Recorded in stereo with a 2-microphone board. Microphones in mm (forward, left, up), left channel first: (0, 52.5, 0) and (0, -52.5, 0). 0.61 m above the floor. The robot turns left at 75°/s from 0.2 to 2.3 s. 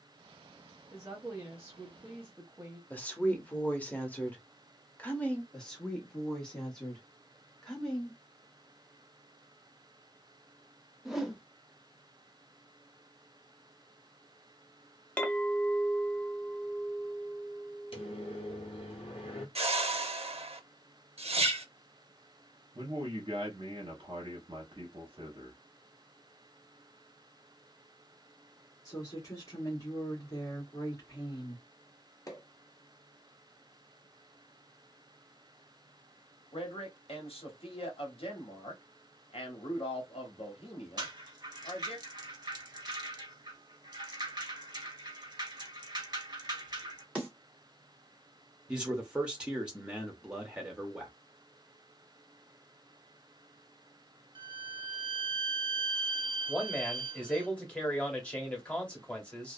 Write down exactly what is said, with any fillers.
His ugliness would please the queen. A sweet voice answered, "Coming." A sweet voice answered, "Coming." When will you guide me and a party of my people thither? So Sir Tristram endured their great pain. Frederick and Sophia of Denmark and Rudolph of Bohemia are there. These were the first tears the man of blood had ever wept. One man is able to carry on a chain of consequences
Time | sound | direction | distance
0.9 | a woman speaking | 5° right (ahead or behind) | 0.9 m
2.9 | a woman speaking | 15° left (ahead or behind) | 0.8 m
5.5 | a woman speaking | 5° left (ahead or behind) | 1.1 m
11.1 | a whoosh | 5° right (ahead or behind) | 0.6 m
15.2 | a clink | 10° left (ahead or behind) | 0.8 m
17.9 | a microwave | 55° left (ahead or behind) | 1.0 m
19.6 | a whoosh | 65° right (ahead or behind) | 0.5 m
22.8 | a man speaking | 45° right (ahead or behind) | 0.9 m
28.9 | a woman speaking | 30° left (ahead or behind) | 1.3 m
32.3 | a pop | 30° left (ahead or behind) | 0.8 m
36.5 | a man speaking | 60° left (ahead or behind) | 1.1 m
41.0 | a rattle | 40° right (ahead or behind) | 0.7 m
47.1 | a snare drum | 10° right (ahead or behind) | 1.8 m
48.7 | a man speaking | 10° right (ahead or behind) | 0.6 m
54.4 | a violin | 50° right (ahead or behind) | 0.6 m
56.5 | a man speaking | 10° left (ahead or behind) | 0.9 m